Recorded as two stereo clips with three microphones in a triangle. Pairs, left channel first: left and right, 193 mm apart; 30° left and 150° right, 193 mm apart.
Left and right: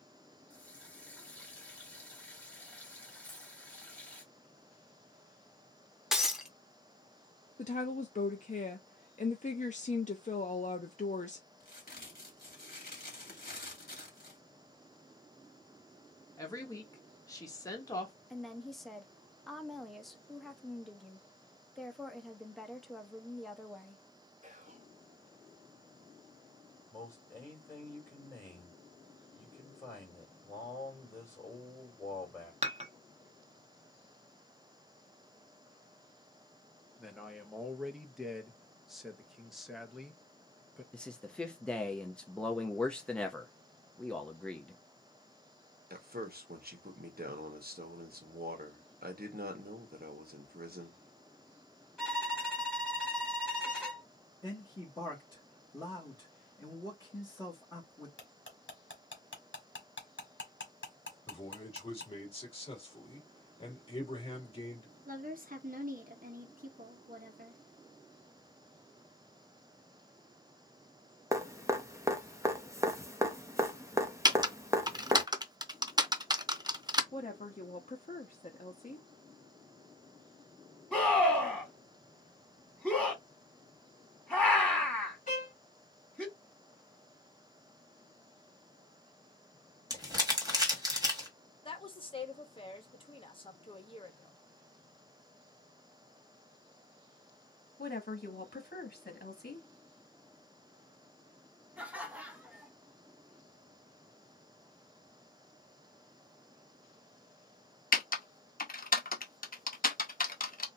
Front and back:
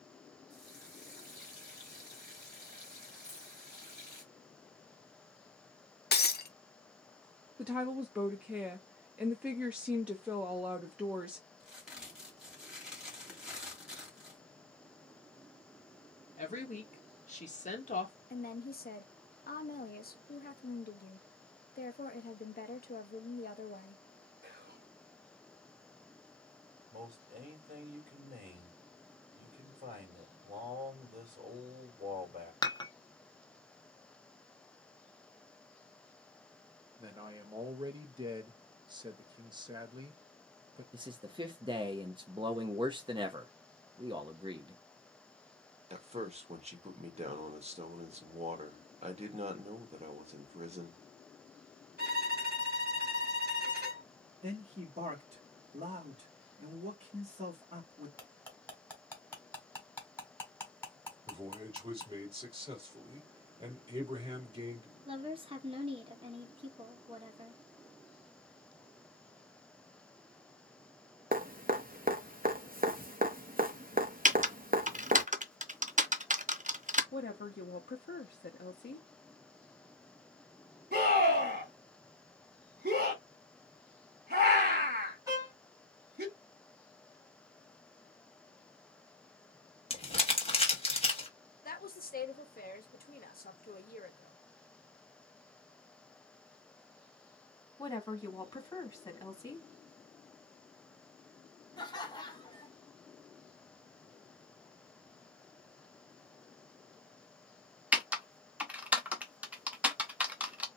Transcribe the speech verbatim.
The title was Boadicea, and the figures seemed to fill all out of doors. Every week, she sent off... And then he said, Ah, Melius, who hath wounded you? Therefore it had been better to have ridden the other way. Most anything you can name, you can find it along this old wall back. Then I am already dead, said the king sadly. But this is the fifth day, and it's blowing worse than ever. We all agreed. At first, when she put me down on a stone in some water, I did not know that I was in prison. Then he barked loud and woke himself up with... The voyage was made successfully, and Abraham gained... Lovers have no need of any people whatever. Whatever you all prefer, said Elsie. That was the state of affairs between us up to a year ago. Whatever you all prefer, said Elsie.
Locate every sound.
0.5 s a running tap: 175° left, 2 m
3.2 s a dropped coin: straight behind, 1.8 m
6.1 s breaking glass: 5° right, 0.6 m
7.6 s a woman speaking: 130° left, 0.6 m
11.6 s a crack: 125° left, 2 m
16.4 s a woman speaking: 30° left, 1.1 m
18.3 s a woman speaking: straight ahead, 0.8 m
24.4 s whispering: 135° right, 1.1 m
26.9 s a man speaking: 165° left, 2.5 m
32.6 s dishes clattering: 40° right, 0.8 m
37.0 s a man speaking: 175° right, 1.0 m
40.9 s a man speaking: 170° left, 0.6 m
45.9 s a man speaking: 100° right, 1.2 m
52.0 s a violin: 175° left, 2 m
54.4 s a man speaking: 160° left, 1.8 m
58.2 s cutlery clinking: 110° left, 1.6 m
61.3 s a man speaking: 150° left, 2.5 m
65.1 s a woman speaking: 95° right, 1.1 m
71.3 s dripping: 160° right, 0.7 m
74.2 s typing on a keyboard: 150° right, 0.5 m
77.1 s a woman speaking: 40° left, 0.7 m
80.9 s a scream: 175° left, 2.5 m
85.3 s a violin: 140° left, 1.5 m
89.9 s crumpling: 25° right, 1.4 m
91.7 s a woman speaking: 35° left, 1.0 m
97.8 s a woman speaking: 100° left, 1.6 m
101.8 s laughter: 15° right, 1.0 m
107.9 s typing on a keyboard: 130° left, 0.7 m